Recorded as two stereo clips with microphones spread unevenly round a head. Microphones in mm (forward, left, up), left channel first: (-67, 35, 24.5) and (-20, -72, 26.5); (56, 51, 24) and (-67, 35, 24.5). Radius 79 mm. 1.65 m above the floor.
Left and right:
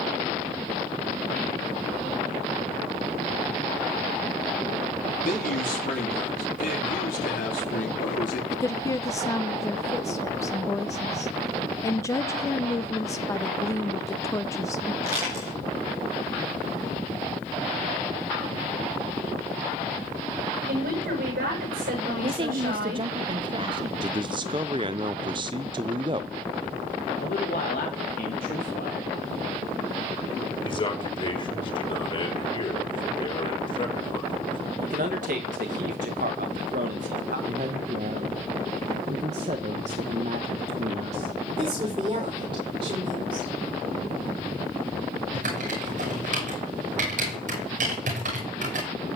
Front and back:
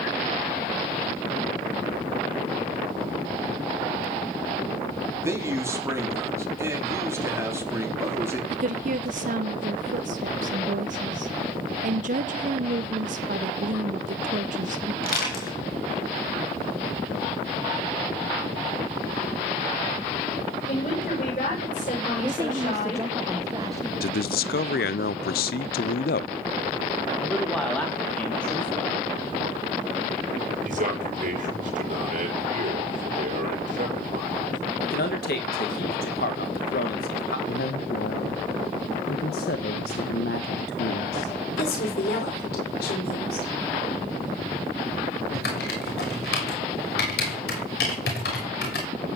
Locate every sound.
5.2 s a man speaking: 120° left, 4.5 m
8.5 s a woman speaking: straight behind, 0.8 m
15.0 s crushing: 10° left, 8 m
20.7 s a woman speaking: 40° right, 9.5 m
22.2 s a woman speaking: 105° right, 0.8 m
24.0 s a man speaking: 5° right, 0.6 m
27.2 s a man speaking: 90° left, 3 m
30.6 s a man speaking: 165° left, 5 m
34.8 s a man speaking: 25° right, 2 m
37.5 s a woman speaking: 15° right, 1.3 m
41.6 s a woman speaking: 5° right, 5.5 m
45.3 s typing on a keyboard: 20° right, 6 m